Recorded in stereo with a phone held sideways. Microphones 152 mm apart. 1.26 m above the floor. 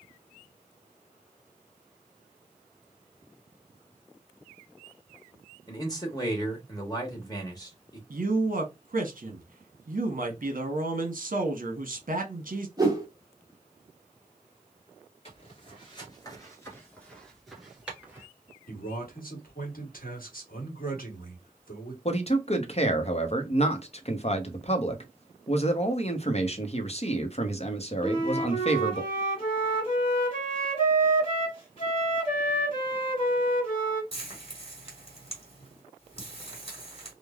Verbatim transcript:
An instant later, and the light had vanished. You a Christian. You might be the Roman soldier who spat in Jesus... He wrought his appointed tasks ungrudgingly, though with... What he took good care, however, not to confide to the public, was that all the information he received from his emissary was unfavorable.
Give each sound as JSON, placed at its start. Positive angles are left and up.
{"t": 5.7, "sound": "a man speaking", "side_deg": 25, "distance_m": 0.9}
{"t": 8.1, "sound": "a man speaking", "side_deg": -65, "distance_m": 0.9}
{"t": 12.8, "sound": "a whoosh", "side_deg": -25, "distance_m": 1.2}
{"t": 15.2, "sound": "footsteps", "side_deg": 40, "distance_m": 1.5}
{"t": 18.7, "sound": "a man speaking", "side_deg": 70, "distance_m": 1.3}
{"t": 22.1, "sound": "a man speaking", "side_deg": 45, "distance_m": 0.6}
{"t": 28.0, "sound": "a flute", "side_deg": 35, "distance_m": 1.7}
{"t": 34.1, "sound": "frying", "side_deg": 40, "distance_m": 1.5}